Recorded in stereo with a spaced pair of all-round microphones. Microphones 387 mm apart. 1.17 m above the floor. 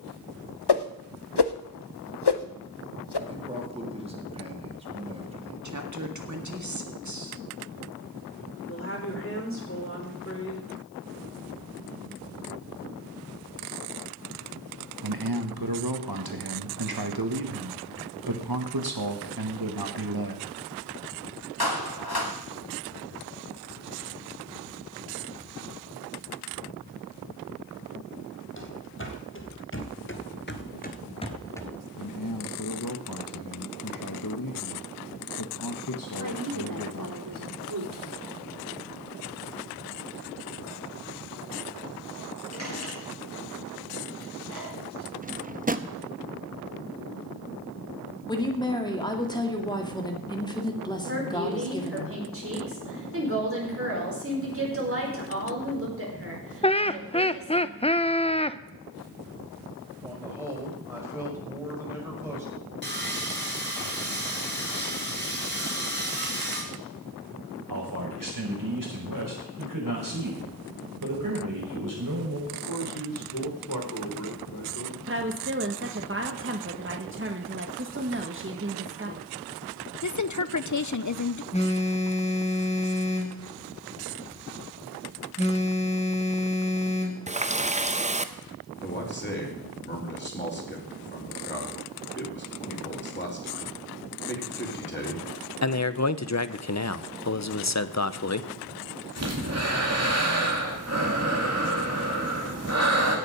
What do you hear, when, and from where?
0.7 s a whoosh: 85° left, 0.8 m
3.3 s a man speaking: 15° right (ahead or behind), 2 m
5.6 s a woman speaking: 45° right (ahead or behind), 1.8 m
8.7 s a woman speaking: 35° left (ahead or behind), 3.5 m
15.0 s a man speaking: 70° right (ahead or behind), 1.7 m
21.6 s a clap: 70° left (ahead or behind), 3 m
28.6 s running footsteps: 30° left (ahead or behind), 2.5 m; by 31.8 s 5° left (ahead or behind), 1.4 m
32.0 s a man speaking: 55° left (ahead or behind), 0.9 m
36.2 s a woman speaking: 65° right (ahead or behind), 2.5 m
42.5 s a squeak: 40° left (ahead or behind), 8 m
45.2 s a drawer: 20° right (ahead or behind), 0.6 m
48.3 s a woman speaking: 10° left (ahead or behind), 2 m
51.1 s a woman speaking: 35° right (ahead or behind), 4.5 m
56.6 s laughter: 15° left (ahead or behind), 0.5 m
60.0 s a man speaking: 5° right (ahead or behind), 5 m
62.8 s sawing: 30° left (ahead or behind), 3.5 m
67.7 s a man speaking: 55° right (ahead or behind), 5.5 m
72.5 s a man speaking: 55° left (ahead or behind), 3.5 m
75.1 s a woman speaking: 30° right (ahead or behind), 1.0 m
80.0 s a woman speaking: 50° left (ahead or behind), 0.5 m
81.5 s a phone buzzing: 15° left (ahead or behind), 2.5 m
87.3 s a running tap: 20° right (ahead or behind), 0.6 m
88.8 s a man speaking: 30° left (ahead or behind), 3.5 m
95.6 s a man speaking: 45° left (ahead or behind), 0.6 m
99.2 s breathing: 40° right (ahead or behind), 2.5 m